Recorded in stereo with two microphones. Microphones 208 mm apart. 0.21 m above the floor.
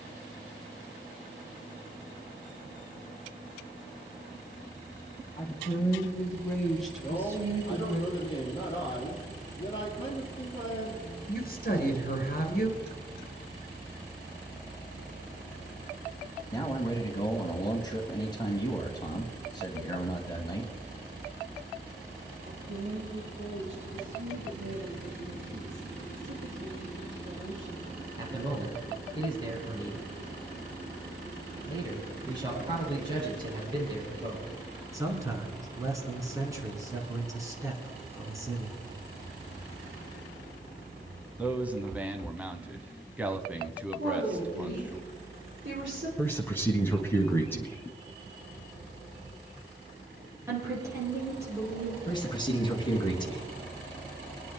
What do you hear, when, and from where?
5.4 s a woman speaking: 30° left (ahead or behind), 2.5 m; by 8.0 s 30° right (ahead or behind), 2 m
7.0 s a man speaking: 25° left (ahead or behind), 4 m
11.3 s a woman speaking: 45° left (ahead or behind), 2.5 m
16.5 s a man speaking: 20° left (ahead or behind), 1.7 m
22.4 s a woman speaking: 65° right (ahead or behind), 4 m
28.2 s a man speaking: 20° right (ahead or behind), 6.5 m
34.9 s a man speaking: 15° right (ahead or behind), 3 m
41.4 s a man speaking: 5° right (ahead or behind), 1.1 m
44.0 s a woman speaking: 65° right (ahead or behind), 8 m
46.2 s a man speaking: 10° left (ahead or behind), 1.2 m
50.5 s a woman speaking: 15° right (ahead or behind), 5.5 m
52.1 s a man speaking: 20° left (ahead or behind), 2.5 m